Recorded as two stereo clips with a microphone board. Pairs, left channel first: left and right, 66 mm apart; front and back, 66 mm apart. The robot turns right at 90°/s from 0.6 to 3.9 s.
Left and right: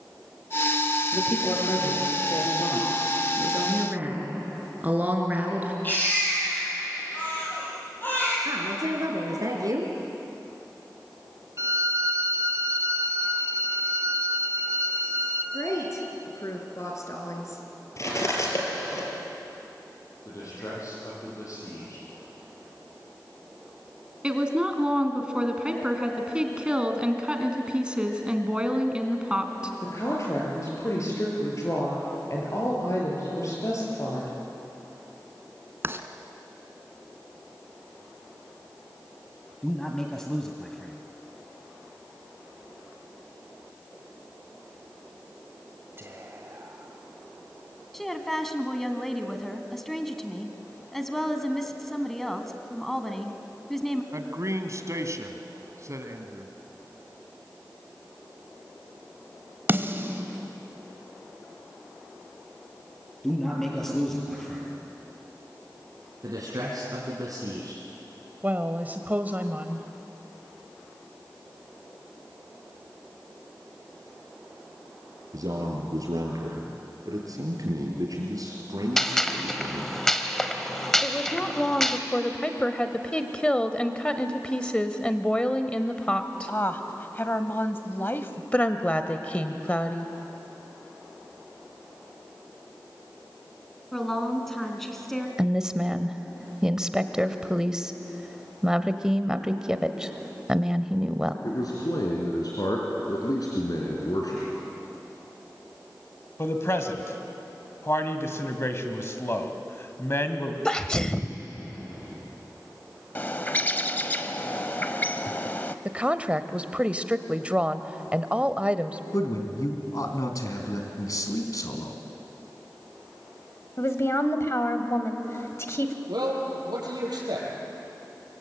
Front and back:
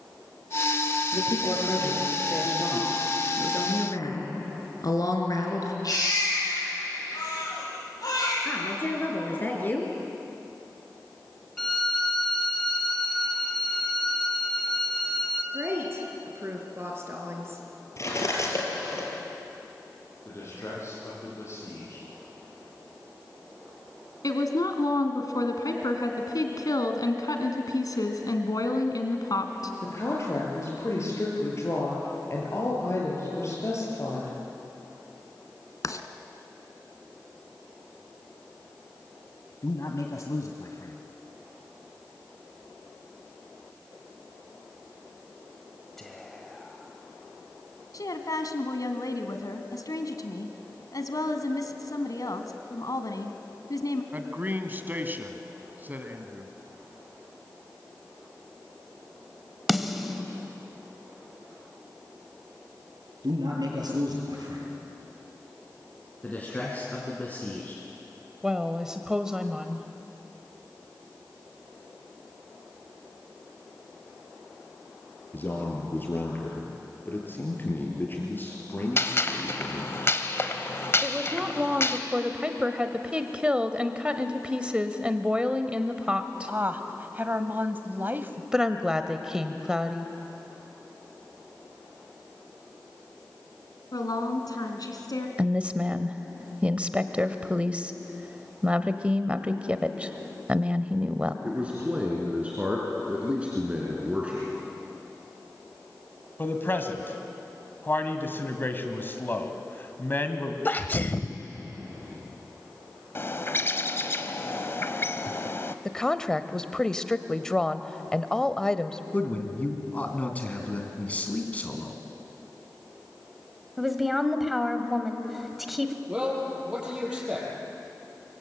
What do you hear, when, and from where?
1.1 s a man speaking: 10° right, 6.5 m; by 2.9 s 150° left, 6.5 m
3.4 s a woman speaking: 70° right, 4 m; by 5.7 s 25° right, 4 m
5.8 s a baby crying: 30° left, 8.5 m
8.4 s a woman speaking: 60° right, 3.5 m
11.6 s a violin: 85° right, 2 m
15.5 s a woman speaking: 130° left, 4 m
18.0 s cutlery clinking: 45° left, 4.5 m
20.2 s a man speaking: 50° left, 9.5 m
24.2 s a woman speaking: 15° right, 2 m
29.8 s a woman speaking: 45° left, 7 m
35.8 s writing: 35° right, 1.3 m
39.6 s a man speaking: 10° left, 1.5 m
46.0 s whispering: 80° right, 1.5 m
47.9 s a woman speaking: 5° left, 1.9 m
54.1 s a man speaking: 120° right, 1.8 m
59.7 s a snare drum: 90° right, 1.4 m
63.2 s a man speaking: 175° left, 6 m
66.2 s a man speaking: 65° right, 3.5 m
68.4 s a woman speaking: 110° right, 1.0 m
75.3 s a man speaking: 60° right, 5 m
79.0 s a gunshot: 5° left, 1.4 m
81.0 s a woman speaking: 140° left, 1.0 m
86.5 s a woman speaking: 135° left, 1.4 m
88.5 s a woman speaking: 115° left, 0.9 m
93.9 s a woman speaking: 5° left, 3 m
95.4 s a woman speaking: 145° right, 0.9 m
101.4 s a man speaking: 110° left, 3.5 m
106.4 s a man speaking: 50° left, 1.9 m
110.7 s a sneeze: 20° left, 1.0 m
113.2 s a bird: 35° left, 0.9 m
115.8 s a woman speaking: 65° right, 0.9 m
119.1 s a man speaking: 65° left, 3 m
123.8 s a woman speaking: 95° left, 1.8 m
126.1 s a man speaking: 100° right, 7 m